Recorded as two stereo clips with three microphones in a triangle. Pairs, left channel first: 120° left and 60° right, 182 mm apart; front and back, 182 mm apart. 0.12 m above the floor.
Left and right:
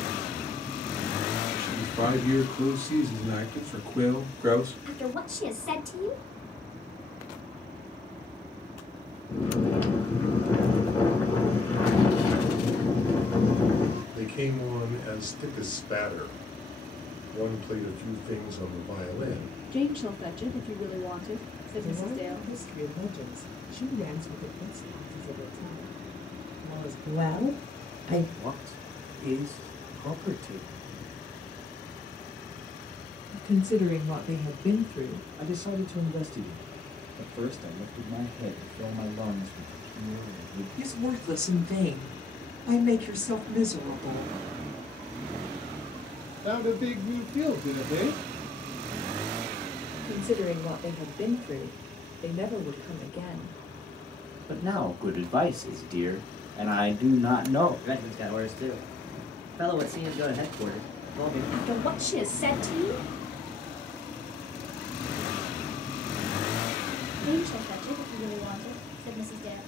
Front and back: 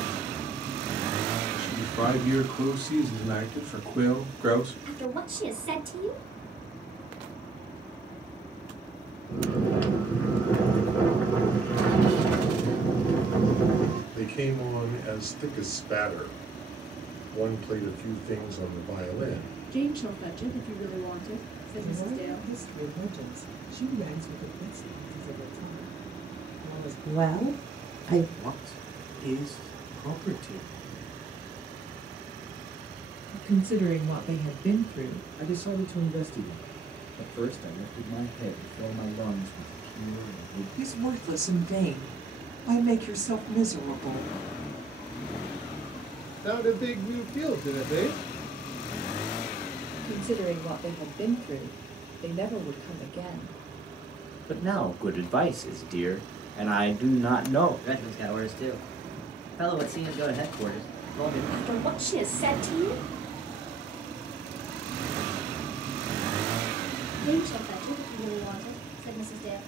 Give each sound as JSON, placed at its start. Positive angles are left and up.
{"t": 1.5, "sound": "a man speaking", "azimuth_deg": -105, "distance_m": 1.9}
{"t": 4.8, "sound": "a woman speaking", "azimuth_deg": -150, "distance_m": 1.9}
{"t": 9.3, "sound": "snoring", "azimuth_deg": 65, "distance_m": 1.1}
{"t": 14.1, "sound": "a man speaking", "azimuth_deg": 140, "distance_m": 1.9}
{"t": 19.7, "sound": "a woman speaking", "azimuth_deg": -40, "distance_m": 1.6}
{"t": 21.8, "sound": "a woman speaking", "azimuth_deg": 120, "distance_m": 2.0}
{"t": 27.1, "sound": "a woman speaking", "azimuth_deg": -65, "distance_m": 1.4}
{"t": 28.4, "sound": "a man speaking", "azimuth_deg": -95, "distance_m": 1.0}
{"t": 33.3, "sound": "a woman speaking", "azimuth_deg": 115, "distance_m": 1.0}
{"t": 35.4, "sound": "a man speaking", "azimuth_deg": -60, "distance_m": 1.0}
{"t": 40.8, "sound": "a woman speaking", "azimuth_deg": -125, "distance_m": 1.9}
{"t": 46.4, "sound": "a woman speaking", "azimuth_deg": -55, "distance_m": 1.6}
{"t": 49.9, "sound": "a woman speaking", "azimuth_deg": -135, "distance_m": 1.8}
{"t": 54.5, "sound": "a man speaking", "azimuth_deg": -90, "distance_m": 1.1}
{"t": 57.8, "sound": "a man speaking", "azimuth_deg": -100, "distance_m": 1.1}
{"t": 61.5, "sound": "a woman speaking", "azimuth_deg": 140, "distance_m": 1.6}
{"t": 67.2, "sound": "a woman speaking", "azimuth_deg": -140, "distance_m": 2.0}